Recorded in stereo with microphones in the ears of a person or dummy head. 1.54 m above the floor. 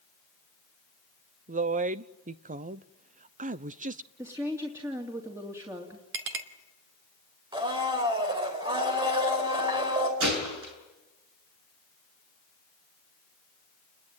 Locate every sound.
1.5 s a woman speaking: 40° right (ahead or behind), 0.7 m
4.2 s a woman speaking: 15° right (ahead or behind), 3 m
6.1 s a clink: 60° right (ahead or behind), 2.5 m
7.5 s a blender: 20° right (ahead or behind), 4 m
10.2 s a gunshot: 65° right (ahead or behind), 7.5 m